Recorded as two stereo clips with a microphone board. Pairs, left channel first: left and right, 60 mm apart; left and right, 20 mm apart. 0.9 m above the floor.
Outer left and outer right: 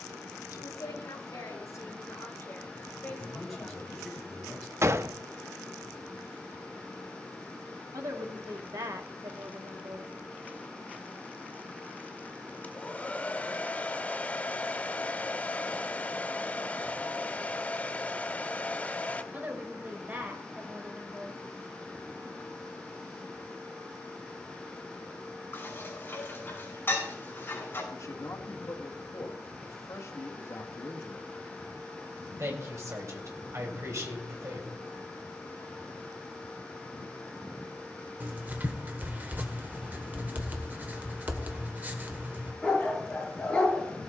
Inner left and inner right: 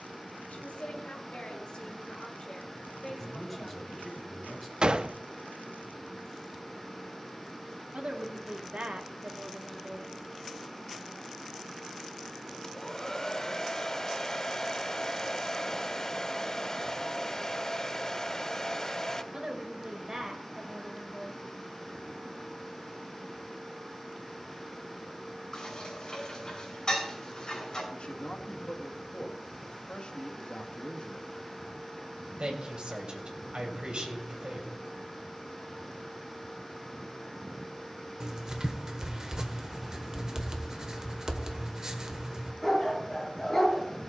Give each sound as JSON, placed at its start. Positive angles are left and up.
{"t": 0.5, "sound": "a woman speaking", "side_deg": 80, "distance_m": 3.0}
{"t": 3.1, "sound": "a man speaking", "side_deg": 0, "distance_m": 9.0}
{"t": 4.8, "sound": "a gunshot", "side_deg": -45, "distance_m": 0.5}
{"t": 7.9, "sound": "a woman speaking", "side_deg": -75, "distance_m": 2.0}
{"t": 12.6, "sound": "a hair dryer", "side_deg": 25, "distance_m": 1.0}
{"t": 19.3, "sound": "a woman speaking", "side_deg": -35, "distance_m": 3.5}
{"t": 25.5, "sound": "dishes clattering", "side_deg": 35, "distance_m": 6.0}
{"t": 27.9, "sound": "a man speaking", "side_deg": 55, "distance_m": 1.8}
{"t": 32.4, "sound": "a woman speaking", "side_deg": -55, "distance_m": 4.0}
{"t": 38.2, "sound": "writing", "side_deg": -30, "distance_m": 1.6}
{"t": 42.6, "sound": "a dog barking", "side_deg": 10, "distance_m": 6.0}